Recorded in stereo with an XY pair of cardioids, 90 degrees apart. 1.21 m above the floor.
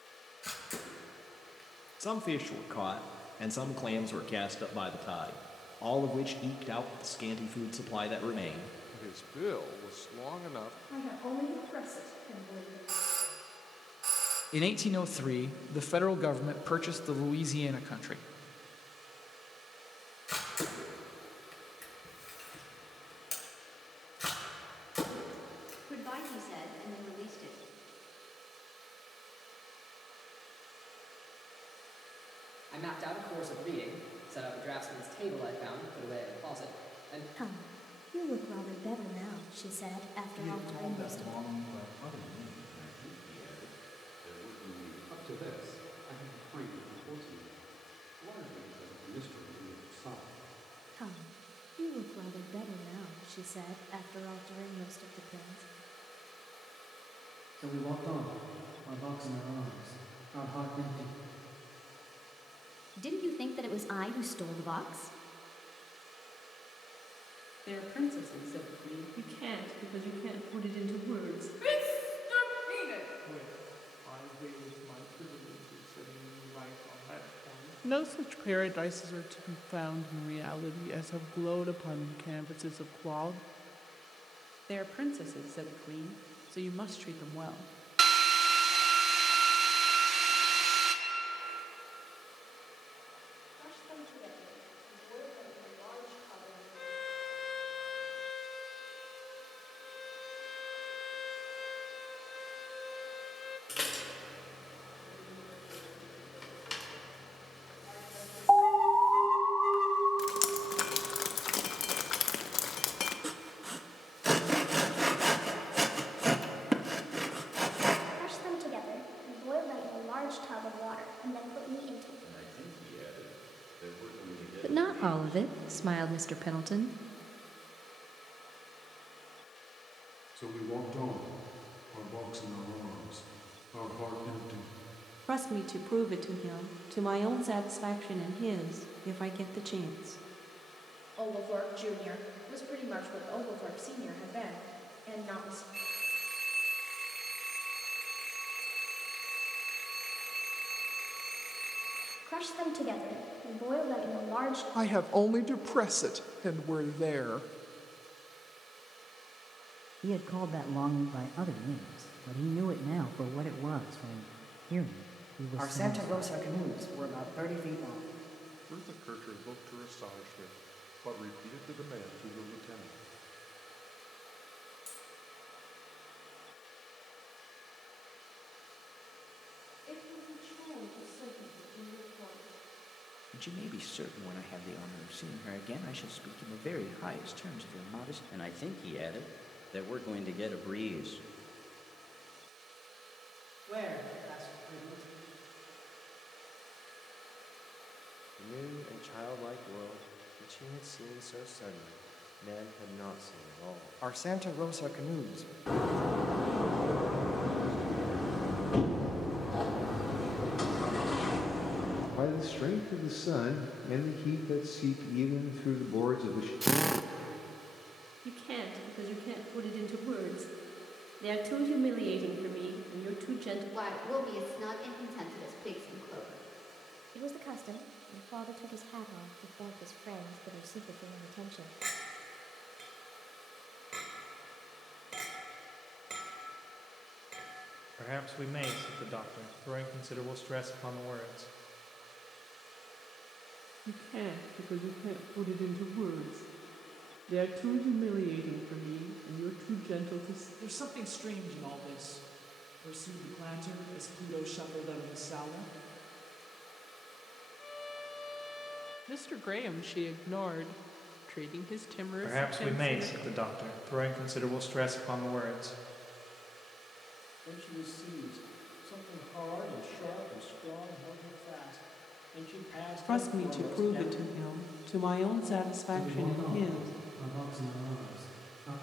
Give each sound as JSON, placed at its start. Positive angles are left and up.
{"t": 0.4, "sound": "a camera shutter", "azimuth_deg": 20, "distance_m": 5.0}
{"t": 2.0, "sound": "a man speaking", "azimuth_deg": 35, "distance_m": 0.8}
{"t": 8.9, "sound": "a man speaking", "azimuth_deg": 45, "distance_m": 0.6}
{"t": 10.9, "sound": "a woman speaking", "azimuth_deg": 45, "distance_m": 2.5}
{"t": 12.9, "sound": "a doorbell", "azimuth_deg": -60, "distance_m": 1.3}
{"t": 14.5, "sound": "a man speaking", "azimuth_deg": 50, "distance_m": 0.7}
{"t": 20.3, "sound": "a camera shutter", "azimuth_deg": 25, "distance_m": 5.5}
{"t": 25.9, "sound": "a woman speaking", "azimuth_deg": 20, "distance_m": 3.5}
{"t": 32.7, "sound": "a man speaking", "azimuth_deg": -25, "distance_m": 3.0}
{"t": 37.4, "sound": "a woman speaking", "azimuth_deg": 10, "distance_m": 1.3}
{"t": 40.4, "sound": "a man speaking", "azimuth_deg": 60, "distance_m": 1.8}
{"t": 42.7, "sound": "a man speaking", "azimuth_deg": -10, "distance_m": 3.5}
{"t": 45.1, "sound": "a man speaking", "azimuth_deg": -45, "distance_m": 4.0}
{"t": 51.0, "sound": "a woman speaking", "azimuth_deg": -40, "distance_m": 1.0}
{"t": 57.6, "sound": "a man speaking", "azimuth_deg": -35, "distance_m": 2.0}
{"t": 63.0, "sound": "a woman speaking", "azimuth_deg": 10, "distance_m": 1.2}
{"t": 67.7, "sound": "a woman speaking", "azimuth_deg": 40, "distance_m": 3.0}
{"t": 69.2, "sound": "a woman speaking", "azimuth_deg": -60, "distance_m": 2.0}
{"t": 71.6, "sound": "a shout", "azimuth_deg": 60, "distance_m": 3.0}
{"t": 73.2, "sound": "a woman speaking", "azimuth_deg": 5, "distance_m": 3.0}
{"t": 77.8, "sound": "a woman speaking", "azimuth_deg": 10, "distance_m": 0.5}
{"t": 84.7, "sound": "a woman speaking", "azimuth_deg": -5, "distance_m": 0.8}
{"t": 88.0, "sound": "a drill", "azimuth_deg": -45, "distance_m": 1.0}
{"t": 93.5, "sound": "a woman speaking", "azimuth_deg": 50, "distance_m": 4.0}
{"t": 96.8, "sound": "a violin", "azimuth_deg": 50, "distance_m": 0.8}
{"t": 103.7, "sound": "dishes clattering", "azimuth_deg": 30, "distance_m": 3.0}
{"t": 108.5, "sound": "an alarm", "azimuth_deg": 0, "distance_m": 2.0}
{"t": 110.2, "sound": "dripping", "azimuth_deg": 65, "distance_m": 0.8}
{"t": 113.2, "sound": "sawing", "azimuth_deg": -10, "distance_m": 0.9}
{"t": 118.1, "sound": "a woman speaking", "azimuth_deg": -35, "distance_m": 2.0}
{"t": 122.2, "sound": "a man speaking", "azimuth_deg": -45, "distance_m": 4.5}
{"t": 124.6, "sound": "a woman speaking", "azimuth_deg": -50, "distance_m": 0.6}
{"t": 130.4, "sound": "a man speaking", "azimuth_deg": 25, "distance_m": 3.5}
{"t": 135.3, "sound": "a woman speaking", "azimuth_deg": -30, "distance_m": 1.0}
{"t": 141.2, "sound": "a woman speaking", "azimuth_deg": 0, "distance_m": 3.0}
{"t": 145.7, "sound": "a phone ringing", "azimuth_deg": -15, "distance_m": 1.3}
{"t": 152.3, "sound": "a woman speaking", "azimuth_deg": 0, "distance_m": 2.5}
{"t": 154.8, "sound": "a woman speaking", "azimuth_deg": 0, "distance_m": 0.6}
{"t": 160.0, "sound": "a man speaking", "azimuth_deg": -40, "distance_m": 0.5}
{"t": 165.6, "sound": "a man speaking", "azimuth_deg": -10, "distance_m": 1.8}
{"t": 168.7, "sound": "a man speaking", "azimuth_deg": -30, "distance_m": 1.1}
{"t": 174.9, "sound": "a dropped coin", "azimuth_deg": 35, "distance_m": 2.5}
{"t": 179.9, "sound": "a woman speaking", "azimuth_deg": 50, "distance_m": 3.5}
{"t": 183.3, "sound": "a man speaking", "azimuth_deg": 30, "distance_m": 1.0}
{"t": 188.3, "sound": "a man speaking", "azimuth_deg": 30, "distance_m": 1.0}
{"t": 193.7, "sound": "a man speaking", "azimuth_deg": -50, "distance_m": 3.5}
{"t": 198.4, "sound": "a man speaking", "azimuth_deg": 40, "distance_m": 1.0}
{"t": 204.0, "sound": "a man speaking", "azimuth_deg": 45, "distance_m": 0.8}
{"t": 205.7, "sound": "a door slam", "azimuth_deg": 35, "distance_m": 3.0}
{"t": 212.2, "sound": "a man speaking", "azimuth_deg": 70, "distance_m": 0.7}
{"t": 216.6, "sound": "a drill", "azimuth_deg": -5, "distance_m": 0.6}
{"t": 218.2, "sound": "a woman speaking", "azimuth_deg": -60, "distance_m": 1.6}
{"t": 223.7, "sound": "a woman speaking", "azimuth_deg": 5, "distance_m": 4.5}
{"t": 227.2, "sound": "a woman speaking", "azimuth_deg": -65, "distance_m": 0.7}
{"t": 231.8, "sound": "a clink", "azimuth_deg": -40, "distance_m": 3.5}
{"t": 238.0, "sound": "a man speaking", "azimuth_deg": 5, "distance_m": 0.8}
{"t": 243.9, "sound": "a woman speaking", "azimuth_deg": -65, "distance_m": 0.7}
{"t": 250.6, "sound": "a woman speaking", "azimuth_deg": -45, "distance_m": 1.8}
{"t": 257.6, "sound": "a violin", "azimuth_deg": 40, "distance_m": 4.0}
{"t": 259.1, "sound": "a woman speaking", "azimuth_deg": 25, "distance_m": 0.7}
{"t": 262.2, "sound": "a man speaking", "azimuth_deg": 5, "distance_m": 1.1}
{"t": 267.4, "sound": "a man speaking", "azimuth_deg": 50, "distance_m": 2.5}
{"t": 273.1, "sound": "a woman speaking", "azimuth_deg": 65, "distance_m": 1.1}
{"t": 275.9, "sound": "a man speaking", "azimuth_deg": -30, "distance_m": 3.5}